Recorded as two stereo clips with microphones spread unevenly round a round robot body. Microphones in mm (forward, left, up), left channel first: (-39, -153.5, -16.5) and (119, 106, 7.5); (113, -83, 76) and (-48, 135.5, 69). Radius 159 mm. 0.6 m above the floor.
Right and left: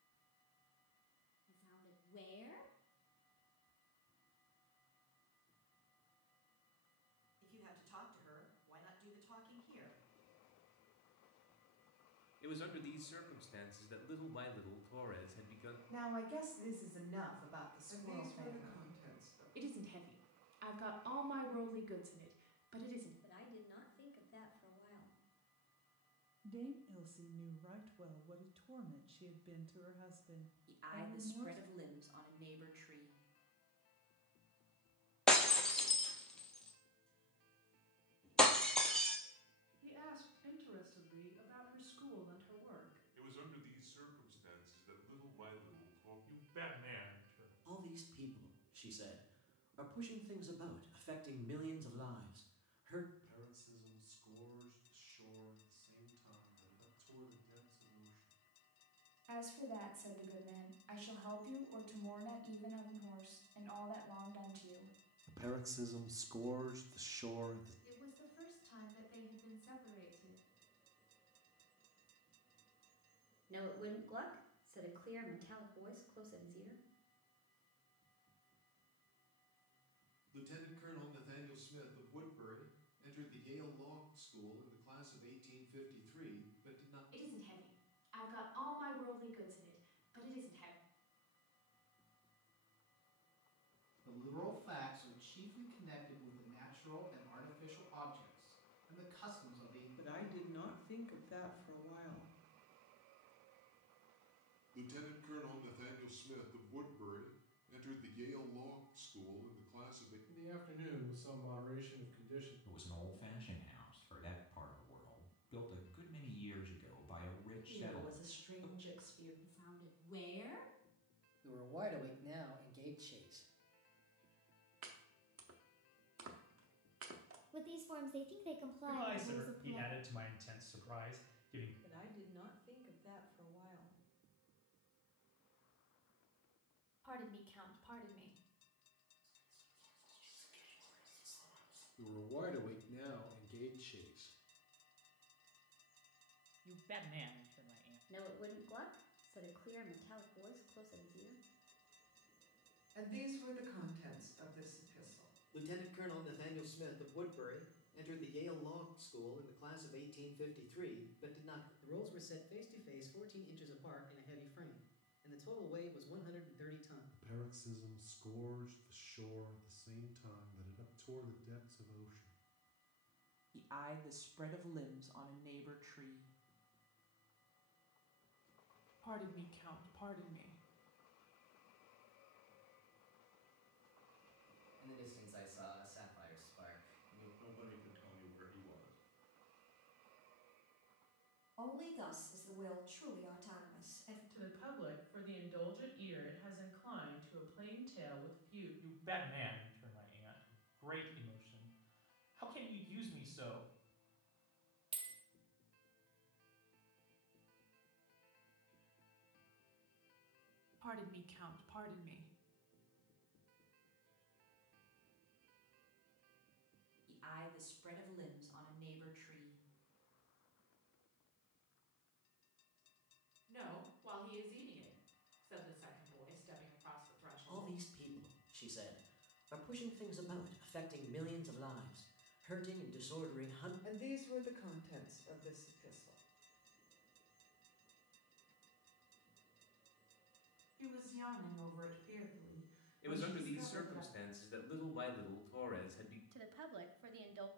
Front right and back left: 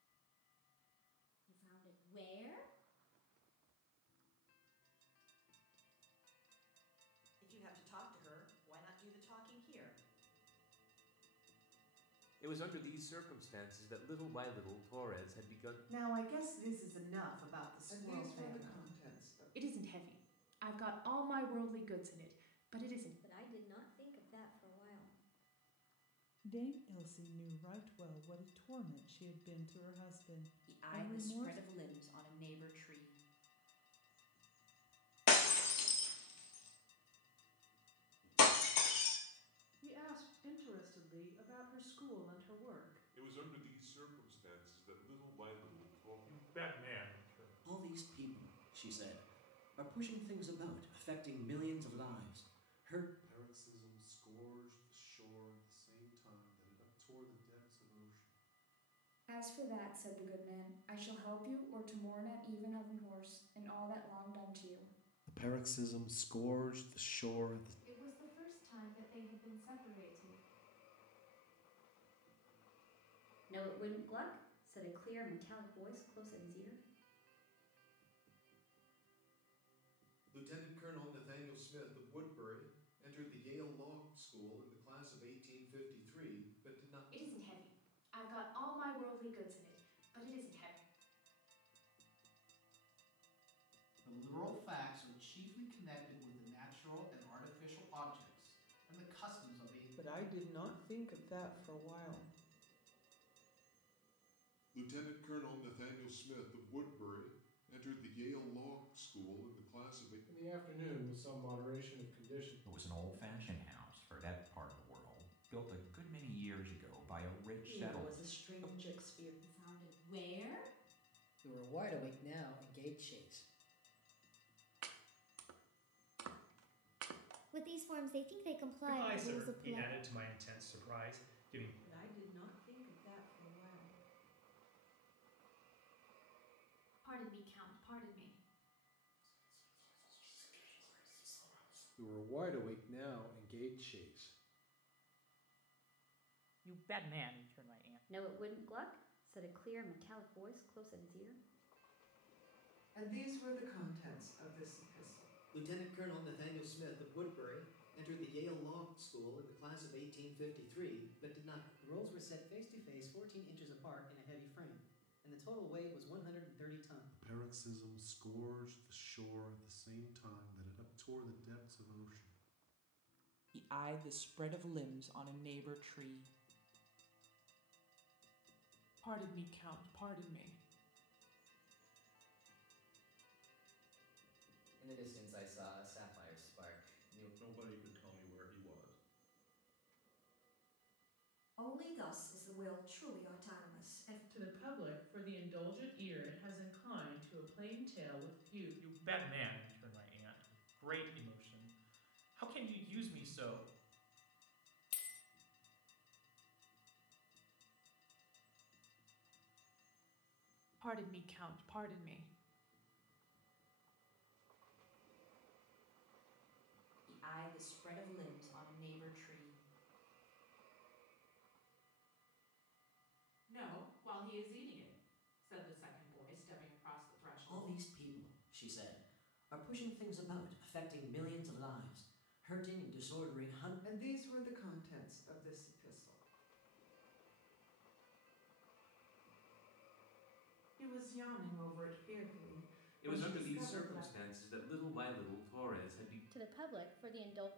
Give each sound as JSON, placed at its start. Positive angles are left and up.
{"t": 1.5, "sound": "a woman speaking", "azimuth_deg": -80, "distance_m": 0.8}
{"t": 7.4, "sound": "a man speaking", "azimuth_deg": 35, "distance_m": 2.5}
{"t": 12.4, "sound": "a man speaking", "azimuth_deg": -125, "distance_m": 0.7}
{"t": 15.9, "sound": "a woman speaking", "azimuth_deg": 100, "distance_m": 1.7}
{"t": 17.9, "sound": "a woman speaking", "azimuth_deg": 15, "distance_m": 2.5}
{"t": 19.6, "sound": "a woman speaking", "azimuth_deg": 105, "distance_m": 1.0}
{"t": 23.2, "sound": "a woman speaking", "azimuth_deg": -90, "distance_m": 1.3}
{"t": 26.4, "sound": "a woman speaking", "azimuth_deg": -5, "distance_m": 0.6}
{"t": 30.7, "sound": "a woman speaking", "azimuth_deg": 0, "distance_m": 1.2}
{"t": 35.3, "sound": "breaking glass", "azimuth_deg": -30, "distance_m": 1.0}
{"t": 39.8, "sound": "a woman speaking", "azimuth_deg": 50, "distance_m": 1.2}
{"t": 43.1, "sound": "a man speaking", "azimuth_deg": 60, "distance_m": 1.7}
{"t": 46.3, "sound": "a man speaking", "azimuth_deg": 30, "distance_m": 1.9}
{"t": 47.6, "sound": "a man speaking", "azimuth_deg": 95, "distance_m": 1.2}
{"t": 53.1, "sound": "a man speaking", "azimuth_deg": 55, "distance_m": 2.0}
{"t": 59.3, "sound": "a woman speaking", "azimuth_deg": 75, "distance_m": 1.6}
{"t": 65.3, "sound": "a man speaking", "azimuth_deg": -20, "distance_m": 0.6}
{"t": 67.8, "sound": "a woman speaking", "azimuth_deg": -70, "distance_m": 2.0}
{"t": 73.5, "sound": "a woman speaking", "azimuth_deg": -5, "distance_m": 2.0}
{"t": 80.3, "sound": "a man speaking", "azimuth_deg": 45, "distance_m": 3.0}
{"t": 87.1, "sound": "a woman speaking", "azimuth_deg": 40, "distance_m": 4.0}
{"t": 94.0, "sound": "a man speaking", "azimuth_deg": 40, "distance_m": 4.0}
{"t": 100.0, "sound": "a woman speaking", "azimuth_deg": -125, "distance_m": 0.9}
{"t": 104.7, "sound": "a man speaking", "azimuth_deg": 0, "distance_m": 1.6}
{"t": 110.3, "sound": "a man speaking", "azimuth_deg": 55, "distance_m": 3.0}
{"t": 112.7, "sound": "a man speaking", "azimuth_deg": -160, "distance_m": 1.2}
{"t": 117.7, "sound": "a woman speaking", "azimuth_deg": 35, "distance_m": 2.5}
{"t": 119.4, "sound": "a woman speaking", "azimuth_deg": -45, "distance_m": 2.5}
{"t": 121.4, "sound": "a man speaking", "azimuth_deg": -15, "distance_m": 1.0}
{"t": 124.8, "sound": "chopping", "azimuth_deg": 110, "distance_m": 0.7}
{"t": 127.5, "sound": "a woman speaking", "azimuth_deg": 120, "distance_m": 0.6}
{"t": 128.9, "sound": "a man speaking", "azimuth_deg": 140, "distance_m": 1.2}
{"t": 131.8, "sound": "a woman speaking", "azimuth_deg": -15, "distance_m": 2.5}
{"t": 137.0, "sound": "a woman speaking", "azimuth_deg": -25, "distance_m": 2.0}
{"t": 139.2, "sound": "whispering", "azimuth_deg": 0, "distance_m": 3.5}
{"t": 142.0, "sound": "a man speaking", "azimuth_deg": -135, "distance_m": 0.6}
{"t": 146.7, "sound": "a man speaking", "azimuth_deg": 65, "distance_m": 0.5}
{"t": 148.1, "sound": "a woman speaking", "azimuth_deg": -160, "distance_m": 0.9}
{"t": 152.9, "sound": "a woman speaking", "azimuth_deg": 0, "distance_m": 4.0}
{"t": 155.5, "sound": "a man speaking", "azimuth_deg": -55, "distance_m": 2.0}
{"t": 161.8, "sound": "a man speaking", "azimuth_deg": -75, "distance_m": 1.4}
{"t": 167.1, "sound": "a man speaking", "azimuth_deg": 120, "distance_m": 0.9}
{"t": 173.5, "sound": "a woman speaking", "azimuth_deg": 130, "distance_m": 0.5}
{"t": 179.0, "sound": "a woman speaking", "azimuth_deg": -95, "distance_m": 0.7}
{"t": 184.8, "sound": "a man speaking", "azimuth_deg": 50, "distance_m": 3.5}
{"t": 187.4, "sound": "a man speaking", "azimuth_deg": 60, "distance_m": 2.5}
{"t": 191.6, "sound": "a woman speaking", "azimuth_deg": -10, "distance_m": 4.0}
{"t": 194.3, "sound": "a woman speaking", "azimuth_deg": 75, "distance_m": 2.5}
{"t": 198.8, "sound": "a man speaking", "azimuth_deg": 140, "distance_m": 1.1}
{"t": 204.9, "sound": "a bell", "azimuth_deg": -15, "distance_m": 0.6}
{"t": 210.8, "sound": "a woman speaking", "azimuth_deg": 40, "distance_m": 0.8}
{"t": 217.1, "sound": "a woman speaking", "azimuth_deg": 20, "distance_m": 2.5}
{"t": 223.5, "sound": "a woman speaking", "azimuth_deg": 0, "distance_m": 4.0}
{"t": 227.5, "sound": "a man speaking", "azimuth_deg": -35, "distance_m": 1.6}
{"t": 233.8, "sound": "a woman speaking", "azimuth_deg": -60, "distance_m": 2.0}
{"t": 240.8, "sound": "a woman speaking", "azimuth_deg": 35, "distance_m": 2.0}
{"t": 243.0, "sound": "a man speaking", "azimuth_deg": -75, "distance_m": 1.5}
{"t": 246.3, "sound": "a woman speaking", "azimuth_deg": 55, "distance_m": 0.8}